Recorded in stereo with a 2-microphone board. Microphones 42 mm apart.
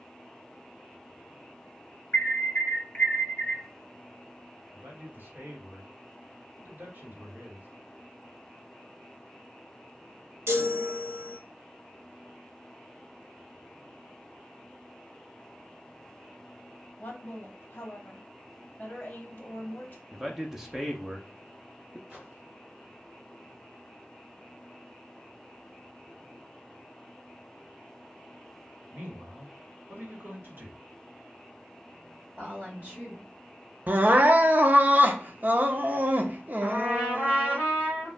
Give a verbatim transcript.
Glad to get the spade where the deductions were his. One bullet, however, better aimed or more. If I did the spade work. Meanwhile, what are you going to do? Fall untrue.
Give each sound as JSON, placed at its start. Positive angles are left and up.
{"t": 2.1, "sound": "an alarm", "side_deg": 35, "distance_m": 0.9}
{"t": 4.7, "sound": "a man speaking", "side_deg": -50, "distance_m": 1.5}
{"t": 10.5, "sound": "a chime", "side_deg": -75, "distance_m": 0.8}
{"t": 17.0, "sound": "a woman speaking", "side_deg": 35, "distance_m": 0.9}
{"t": 20.1, "sound": "a man speaking", "side_deg": -5, "distance_m": 0.6}
{"t": 22.1, "sound": "a microwave", "side_deg": -15, "distance_m": 2.5}
{"t": 28.9, "sound": "a man speaking", "side_deg": -50, "distance_m": 1.5}
{"t": 32.4, "sound": "a woman speaking", "side_deg": -35, "distance_m": 2.0}
{"t": 33.9, "sound": "crying", "side_deg": -45, "distance_m": 0.6}
{"t": 36.6, "sound": "a trumpet", "side_deg": -20, "distance_m": 2.5}